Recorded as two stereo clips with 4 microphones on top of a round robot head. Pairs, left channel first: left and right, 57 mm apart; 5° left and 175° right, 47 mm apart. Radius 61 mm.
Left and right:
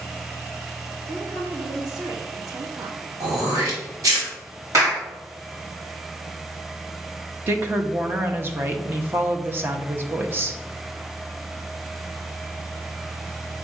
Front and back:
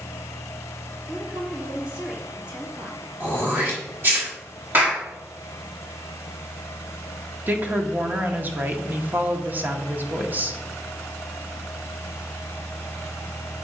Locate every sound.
1.1 s a woman speaking: 100° right, 1.9 m
3.2 s throat clearing: 120° right, 2 m
4.7 s a clap: 120° right, 2.5 m
7.5 s a woman speaking: 135° right, 0.9 m